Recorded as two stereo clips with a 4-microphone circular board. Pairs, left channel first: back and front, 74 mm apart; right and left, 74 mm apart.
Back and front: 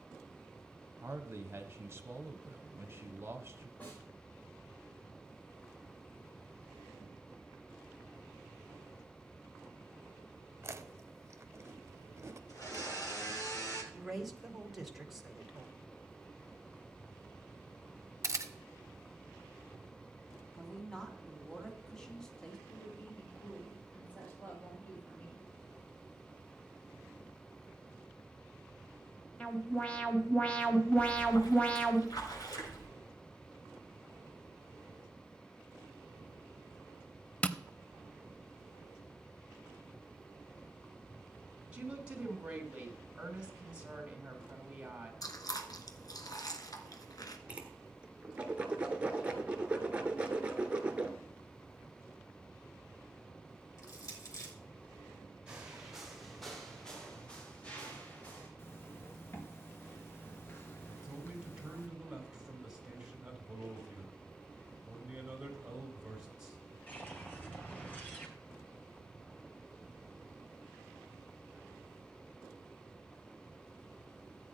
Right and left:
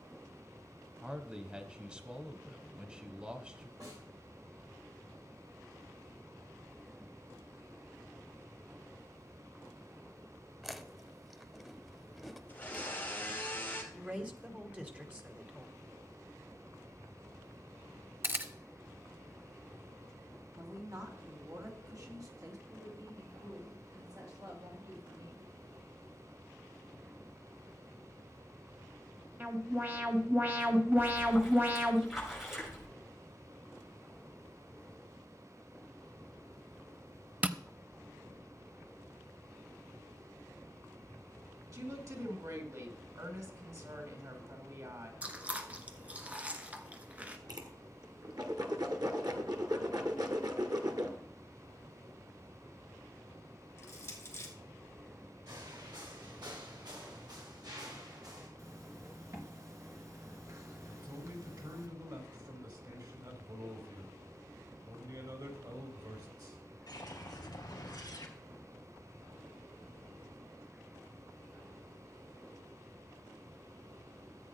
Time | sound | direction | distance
1.0 | a man speaking | 20° left | 1.2 m
3.8 | a snare drum | 115° left | 7 m
10.6 | chewing | straight ahead | 0.7 m
12.5 | a blender | 155° right | 2.5 m
13.9 | a woman speaking | 75° left | 1.3 m
18.2 | a camera shutter | 35° left | 0.9 m
20.5 | a woman speaking | 100° left | 2.5 m
22.7 | a woman speaking | 115° left | 7.5 m
29.4 | an alarm | 120° left | 1.4 m
31.0 | a splash | 175° left | 5 m
37.4 | tapping | 130° left | 0.5 m
41.7 | a woman speaking | 65° left | 2.5 m
45.2 | chewing | 160° left | 1.1 m
47.5 | a whoosh | 70° left | 1.4 m
53.8 | crushing | 145° right | 2.5 m
55.5 | footsteps | 75° left | 3 m
58.6 | a zipper | 130° left | 1.8 m
60.9 | a man speaking | 75° left | 4 m
66.9 | a whoosh | 115° right | 2.5 m